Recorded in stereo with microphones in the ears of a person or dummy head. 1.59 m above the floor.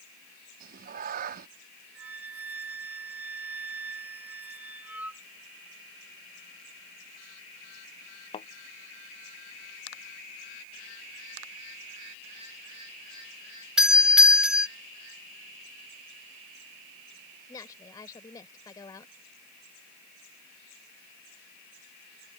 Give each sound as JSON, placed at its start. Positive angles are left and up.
{"t": 0.6, "sound": "a cat meowing", "side_deg": -50}
{"t": 1.9, "sound": "a flute", "side_deg": -10}
{"t": 8.3, "sound": "a thud", "side_deg": 30}
{"t": 13.8, "sound": "a doorbell", "side_deg": -5}
{"t": 17.5, "sound": "a woman speaking", "side_deg": 20}